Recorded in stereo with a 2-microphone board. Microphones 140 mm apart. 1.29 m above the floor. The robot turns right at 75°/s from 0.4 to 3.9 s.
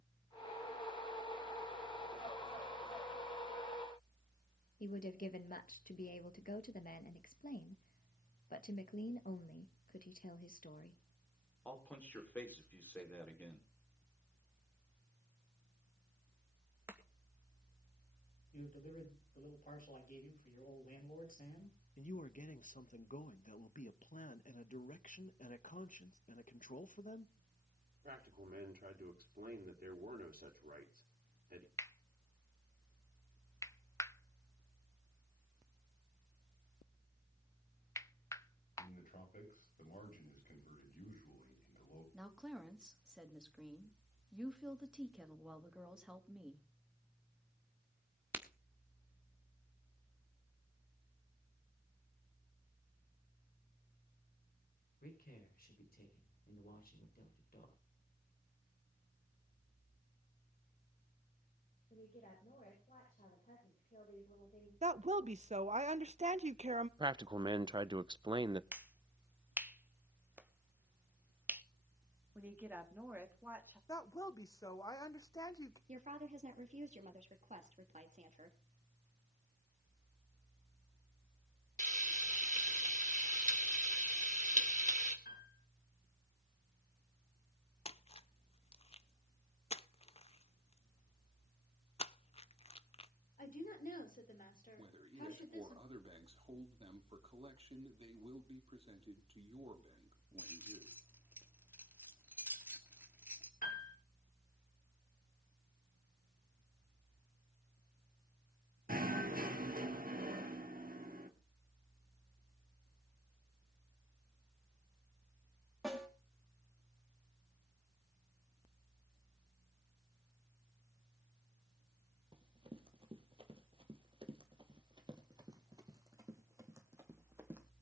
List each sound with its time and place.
4.8 s a woman speaking: 70° left (ahead or behind), 1.5 m
11.7 s a man speaking: 10° left (ahead or behind), 4.5 m
16.9 s chopping: 15° right (ahead or behind), 2 m
18.5 s a man speaking: 65° left (ahead or behind), 9 m
22.0 s a man speaking: 60° left (ahead or behind), 1.0 m
28.0 s a man speaking: 85° right, 3 m
31.8 s cutlery clinking: 20° left (ahead or behind), 0.5 m
38.8 s a man speaking: 70° left (ahead or behind), 8.5 m
42.1 s a woman speaking: 5° right (ahead or behind), 2.5 m
48.3 s a crack: 15° right (ahead or behind), 1.7 m
55.0 s a man speaking: 80° left, 4.5 m
61.9 s a woman speaking: 70° left (ahead or behind), 7 m
64.8 s a woman speaking: 50° right (ahead or behind), 0.7 m
67.0 s a man speaking: 30° right (ahead or behind), 0.6 m
68.7 s a finger snap: 10° right (ahead or behind), 0.8 m
72.3 s a woman speaking: 10° right (ahead or behind), 2.5 m
73.9 s a woman speaking: 25° left (ahead or behind), 1.0 m
75.9 s a woman speaking: 55° right (ahead or behind), 2.5 m
81.8 s frying: 55° right (ahead or behind), 2.5 m
85.2 s a piano: 85° left, 6.5 m
87.8 s a splash: 40° left (ahead or behind), 0.5 m
93.4 s a woman speaking: 65° left (ahead or behind), 3.5 m
94.8 s a man speaking: 40° right (ahead or behind), 2.5 m
100.4 s keys jangling: 10° right (ahead or behind), 1.5 m
103.6 s a piano: 65° left (ahead or behind), 4 m
108.9 s knocking: 75° right (ahead or behind), 2 m
115.8 s a snare drum: 5° right (ahead or behind), 5 m
122.3 s running footsteps: 35° right (ahead or behind), 1.8 m; by 127.7 s 15° right (ahead or behind), 2.5 m